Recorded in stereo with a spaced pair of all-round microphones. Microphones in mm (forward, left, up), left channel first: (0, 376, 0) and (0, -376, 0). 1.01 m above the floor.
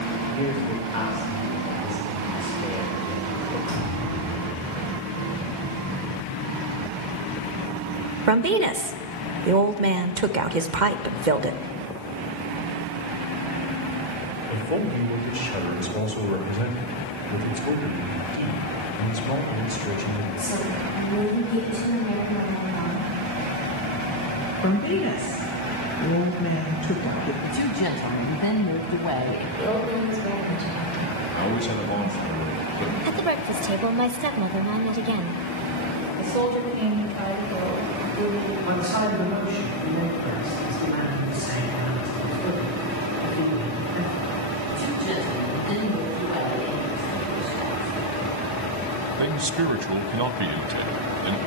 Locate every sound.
0.3 s a man speaking: 70° right (ahead or behind), 4 m
3.7 s a thud: 55° left (ahead or behind), 8.5 m
8.3 s a woman speaking: 75° right (ahead or behind), 0.8 m
14.5 s a man speaking: 65° left (ahead or behind), 1.8 m
20.4 s a woman speaking: 55° left (ahead or behind), 8 m
24.6 s a woman speaking: 15° left (ahead or behind), 1.1 m
27.4 s a woman speaking: 35° left (ahead or behind), 0.6 m
29.6 s a woman speaking: 80° left, 4 m
31.3 s a man speaking: 15° left (ahead or behind), 2.0 m
33.0 s a woman speaking: 55° right (ahead or behind), 0.8 m
36.2 s a woman speaking: 65° right (ahead or behind), 2.0 m
38.6 s a man speaking: 85° right, 6.5 m
44.7 s a woman speaking: 80° left, 7 m
49.2 s a man speaking: 40° right (ahead or behind), 0.5 m